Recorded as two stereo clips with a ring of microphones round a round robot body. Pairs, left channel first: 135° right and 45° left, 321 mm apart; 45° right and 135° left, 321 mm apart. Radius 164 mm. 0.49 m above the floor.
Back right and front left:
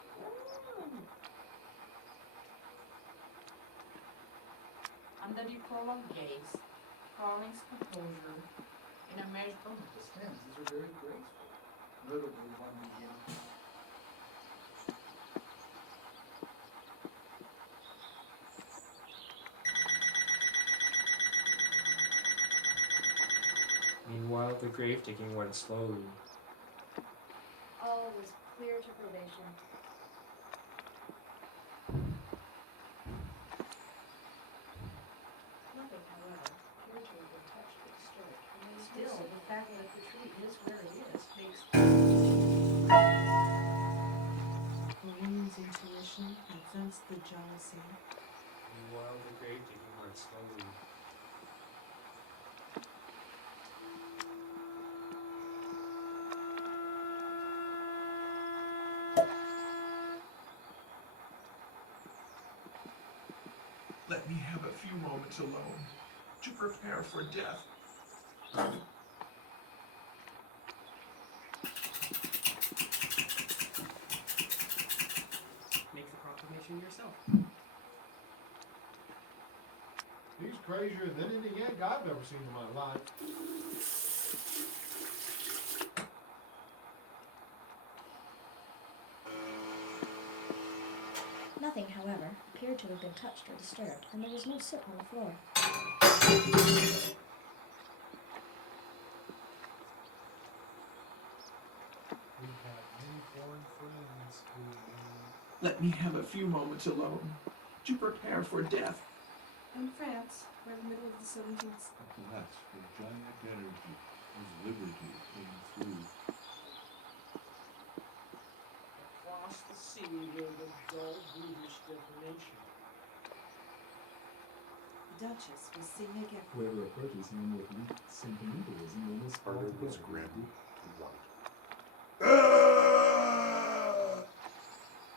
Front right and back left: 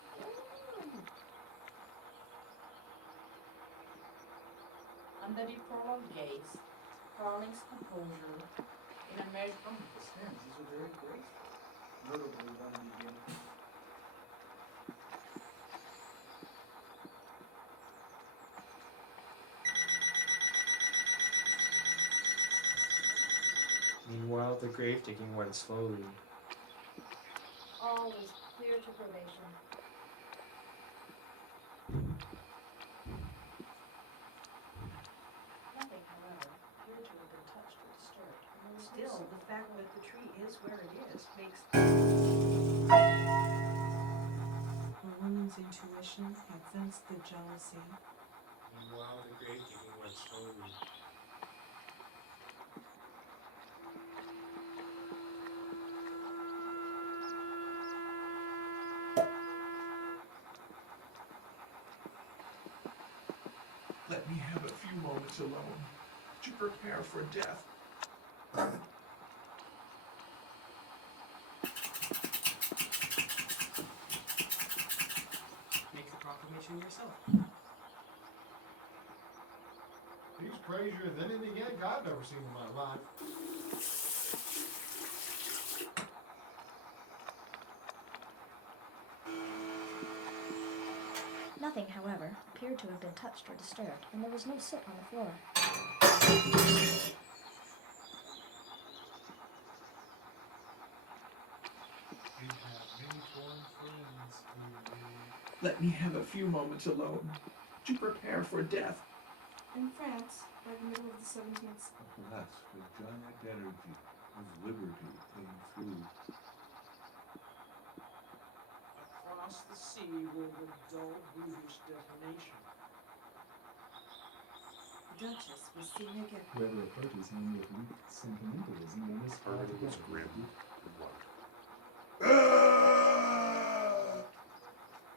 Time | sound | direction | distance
0.1 | a cat meowing | 140° right | 1.3 m
5.2 | a woman speaking | 170° right | 2.5 m
9.6 | a man speaking | 155° left | 2.5 m
13.3 | a snare drum | 175° left | 2 m
19.6 | an alarm clock | 175° left | 1.6 m
24.1 | a man speaking | 95° right | 0.8 m
27.8 | a woman speaking | 170° right | 2.5 m
31.9 | breathing | 45° right | 1.8 m
35.7 | a woman speaking | 175° right | 2.5 m
38.8 | a woman speaking | 160° left | 3 m
41.7 | a piano | 165° left | 2.5 m
45.0 | a woman speaking | 170° left | 1.3 m
48.7 | a man speaking | 155° left | 2.5 m
53.8 | a flute | 170° right | 1.7 m
59.2 | a pop | 155° right | 1.1 m
64.1 | a man speaking | 170° right | 3 m
68.5 | writing | 160° right | 1.7 m
71.6 | scissors | 130° right | 1.3 m
75.9 | a man speaking | 125° left | 1.6 m
77.3 | a thud | 155° left | 2.5 m
80.4 | a man speaking | 150° left | 2 m
83.2 | a running tap | straight ahead | 1.0 m
86.0 | chopping | 165° left | 2.5 m
89.2 | a blender | 150° left | 1.6 m
91.6 | a woman speaking | 140° right | 0.7 m
95.5 | breaking glass | 175° left | 2.5 m
102.4 | a man speaking | 160° left | 1.8 m
105.6 | a man speaking | 10° right | 1.3 m
109.7 | a woman speaking | 155° left | 2.5 m
112.0 | a man speaking | 25° left | 0.7 m
119.0 | a woman speaking | 160° left | 1.3 m
125.1 | a woman speaking | 165° left | 1.0 m
126.5 | a man speaking | 170° left | 1.7 m
129.4 | a man speaking | 120° left | 0.8 m
132.2 | a shout | 90° right | 0.9 m